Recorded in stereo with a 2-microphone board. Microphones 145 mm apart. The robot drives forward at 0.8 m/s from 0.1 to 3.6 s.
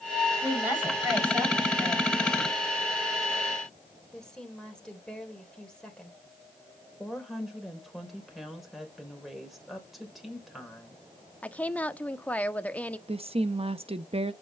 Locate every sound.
0.4 s a woman speaking: 15° right (ahead or behind), 6 m; by 2.1 s 10° right (ahead or behind), 7 m
4.1 s a woman speaking: 5° left (ahead or behind), 2.5 m
7.0 s a woman speaking: centre (ahead or behind), 4 m
11.4 s a woman speaking: 10° left (ahead or behind), 1.1 m
13.1 s a woman speaking: 40° right (ahead or behind), 0.7 m